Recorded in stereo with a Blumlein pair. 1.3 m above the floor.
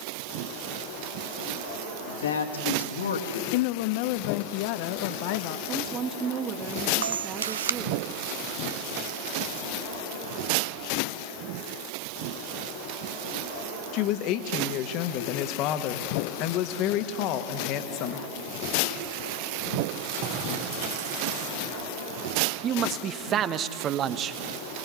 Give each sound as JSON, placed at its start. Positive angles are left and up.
{"t": 2.1, "sound": "a man speaking", "azimuth_deg": 65, "distance_m": 2.0}
{"t": 3.5, "sound": "a woman speaking", "azimuth_deg": 45, "distance_m": 0.7}
{"t": 5.7, "sound": "a woman speaking", "azimuth_deg": -30, "distance_m": 2.5}
{"t": 7.0, "sound": "a camera shutter", "azimuth_deg": -65, "distance_m": 0.8}
{"t": 13.9, "sound": "a woman speaking", "azimuth_deg": 40, "distance_m": 1.6}
{"t": 19.9, "sound": "keys jangling", "azimuth_deg": -55, "distance_m": 2.5}
{"t": 22.6, "sound": "a man speaking", "azimuth_deg": -30, "distance_m": 1.1}